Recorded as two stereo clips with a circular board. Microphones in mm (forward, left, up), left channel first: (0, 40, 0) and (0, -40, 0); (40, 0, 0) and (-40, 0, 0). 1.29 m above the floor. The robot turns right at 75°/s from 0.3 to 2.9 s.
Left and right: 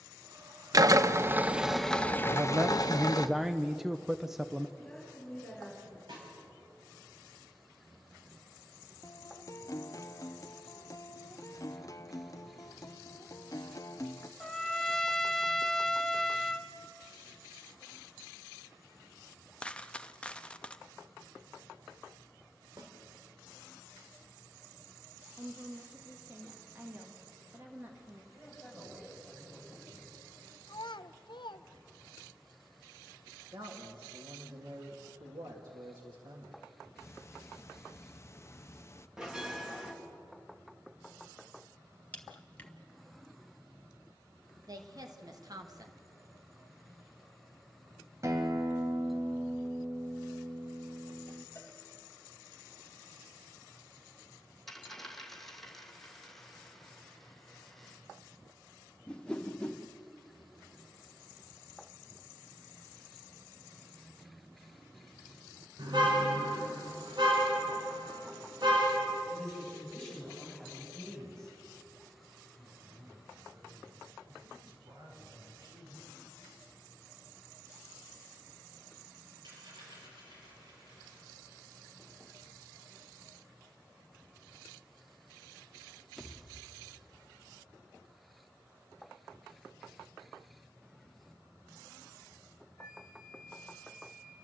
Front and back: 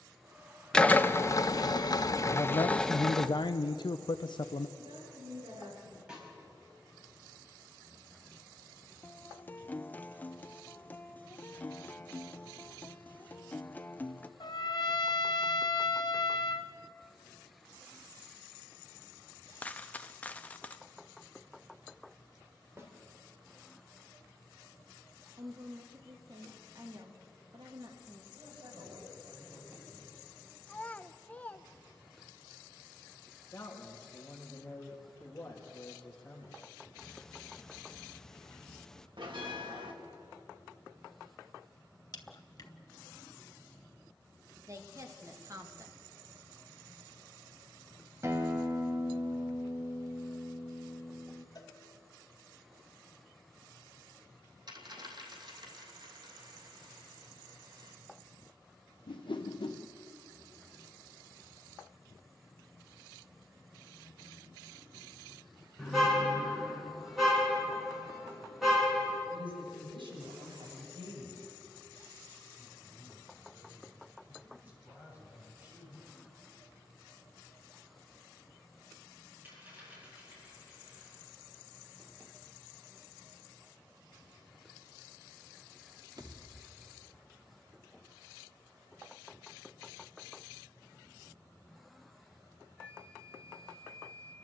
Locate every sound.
0.7 s a drill: 80° right, 0.9 m; by 3.3 s 85° left, 0.9 m
2.3 s a man speaking: 55° right, 0.6 m; by 4.7 s 5° right, 0.6 m
4.8 s a woman speaking: 165° left, 5.5 m
6.1 s a snare drum: 100° right, 6.5 m
9.0 s a guitar: 60° left, 0.6 m
14.4 s a trumpet: 5° left, 0.9 m
19.6 s a dropped coin: 40° left, 0.6 m
22.8 s a snare drum: 125° right, 2.5 m
25.4 s a woman speaking: 155° right, 1.7 m
28.3 s a man speaking: straight behind, 6 m
30.7 s a child speaking: 75° left, 0.7 m
33.5 s a man speaking: 60° right, 2 m
37.0 s ticking: 80° left, 0.6 m
39.2 s a bell: 175° right, 2 m
42.1 s a crack: 20° left, 1.2 m
44.7 s a woman speaking: 130° right, 1.4 m
48.2 s a guitar: 135° right, 1.9 m
51.5 s a cowbell: 35° left, 2 m
54.7 s a dropped coin: 175° left, 2.5 m
59.1 s a whoosh: 10° left, 1.0 m
65.8 s a car horn: 90° right, 5 m
69.3 s a man speaking: straight behind, 7.5 m
72.6 s a man speaking: 110° right, 6 m
79.4 s a dropped coin: 110° right, 9 m
86.2 s a pop: straight behind, 1.1 m
92.8 s a flute: 70° left, 1.6 m